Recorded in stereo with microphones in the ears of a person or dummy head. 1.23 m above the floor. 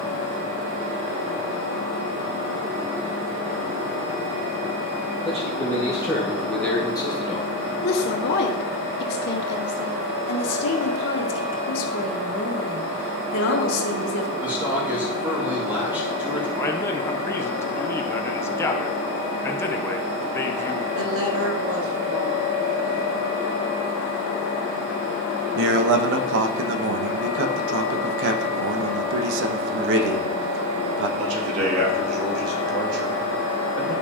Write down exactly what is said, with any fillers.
The chief committees turned with their insisted on. Listen, right, exclaimed Edison, and the stately pines kept whispering and murmuring. It almost seemed as if the stock is firmly latched to its. My men have reason to believe that it is gathered, and anyway, they view the letter was wrong. Near eleven o'clock in the morning, they cut the Tropic of Capricorn on the thirty-seventh meridian. But much of the day after George's departure,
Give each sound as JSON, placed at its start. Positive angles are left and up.
{"t": 5.2, "sound": "a man speaking", "side_deg": -30, "distance_m": 1.4}
{"t": 7.8, "sound": "a woman speaking", "side_deg": 60, "distance_m": 1.3}
{"t": 10.3, "sound": "a woman speaking", "side_deg": 75, "distance_m": 1.9}
{"t": 14.4, "sound": "a man speaking", "side_deg": -10, "distance_m": 2.5}
{"t": 16.6, "sound": "a man speaking", "side_deg": 15, "distance_m": 0.6}
{"t": 20.9, "sound": "a woman speaking", "side_deg": -65, "distance_m": 0.9}
{"t": 25.6, "sound": "a man speaking", "side_deg": -65, "distance_m": 0.9}
{"t": 31.2, "sound": "a man speaking", "side_deg": -75, "distance_m": 2.5}